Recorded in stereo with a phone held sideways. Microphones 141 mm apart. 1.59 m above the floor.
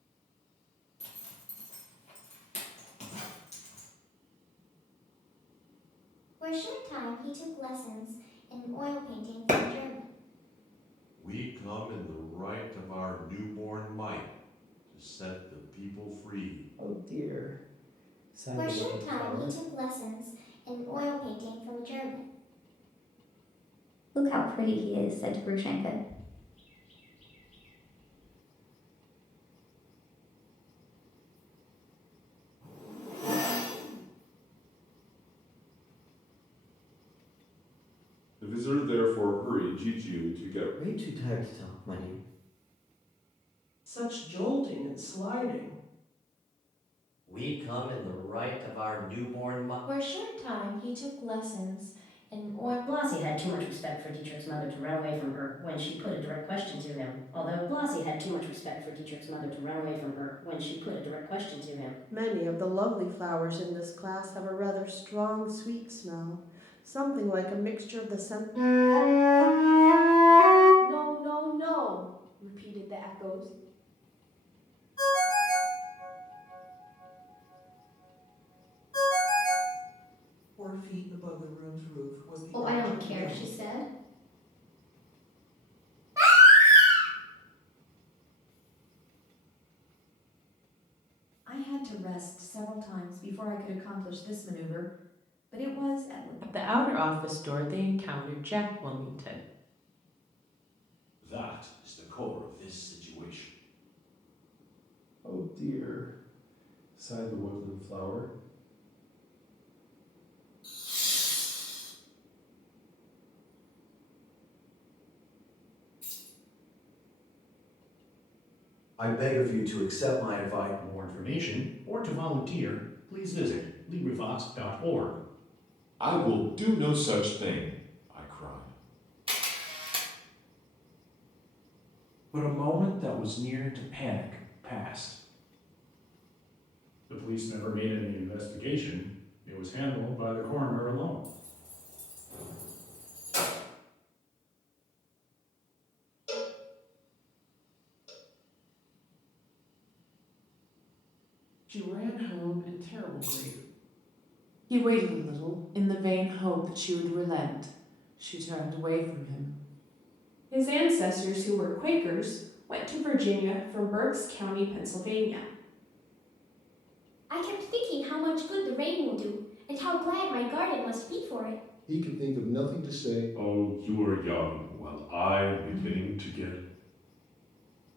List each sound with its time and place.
1.0 s a zipper: 50° left (ahead or behind), 0.9 m
6.4 s a woman speaking: 65° left (ahead or behind), 1.7 m
9.5 s a clap: 60° right (ahead or behind), 0.7 m
11.2 s a man speaking: 25° left (ahead or behind), 0.7 m
16.8 s a man speaking: 80° right, 0.6 m
18.6 s a woman speaking: 75° left (ahead or behind), 1.3 m
24.1 s a woman speaking: 30° left (ahead or behind), 0.6 m
26.1 s a bird: 50° left (ahead or behind), 0.6 m
32.6 s a zipper: 10° left (ahead or behind), 1.8 m
38.4 s a man speaking: 45° left (ahead or behind), 1.4 m
40.8 s a man speaking: 30° left (ahead or behind), 0.7 m
43.9 s a woman speaking: 40° left (ahead or behind), 1.7 m
47.3 s a man speaking: 75° left (ahead or behind), 1.5 m
49.9 s a woman speaking: 10° left (ahead or behind), 1.3 m
52.9 s a woman speaking: 10° left (ahead or behind), 1.2 m
57.7 s a woman speaking: 50° left (ahead or behind), 1.1 m
62.1 s a woman speaking: 15° right (ahead or behind), 0.5 m
68.5 s a flute: centre (ahead or behind), 1.3 m
70.8 s a woman speaking: 30° right (ahead or behind), 0.6 m
75.0 s a ringtone: 45° left (ahead or behind), 1.9 m
80.6 s a woman speaking: 25° left (ahead or behind), 1.3 m
82.5 s a woman speaking: 70° left (ahead or behind), 1.7 m
86.2 s a baby crying: 20° right (ahead or behind), 0.8 m
91.5 s a woman speaking: 10° left (ahead or behind), 1.0 m
96.4 s a woman speaking: 15° right (ahead or behind), 0.6 m
101.2 s a man speaking: 45° left (ahead or behind), 1.4 m
105.2 s a man speaking: 45° left (ahead or behind), 0.9 m
110.6 s laughter: 35° left (ahead or behind), 0.8 m
116.0 s keys jangling: 60° left (ahead or behind), 1.4 m
119.0 s a man speaking: 45° left (ahead or behind), 1.7 m
120.8 s a man speaking: 50° left (ahead or behind), 1.3 m
126.0 s a man speaking: 35° right (ahead or behind), 0.9 m
129.3 s a camera shutter: 40° right (ahead or behind), 0.6 m
132.3 s a man speaking: 10° right (ahead or behind), 0.8 m
137.1 s a man speaking: 35° left (ahead or behind), 1.7 m
141.2 s keys jangling: 45° left (ahead or behind), 1.9 m
146.3 s a cowbell: 50° left (ahead or behind), 1.9 m
151.7 s a woman speaking: 10° left (ahead or behind), 1.0 m
153.2 s keys jangling: 45° left (ahead or behind), 1.3 m
154.7 s a woman speaking: 30° right (ahead or behind), 0.6 m
160.5 s a woman speaking: 20° right (ahead or behind), 1.1 m
167.3 s a woman speaking: 25° right (ahead or behind), 0.9 m
171.9 s a man speaking: 30° right (ahead or behind), 0.7 m
173.3 s a man speaking: 25° left (ahead or behind), 1.0 m
175.7 s a whoosh: 40° left (ahead or behind), 1.9 m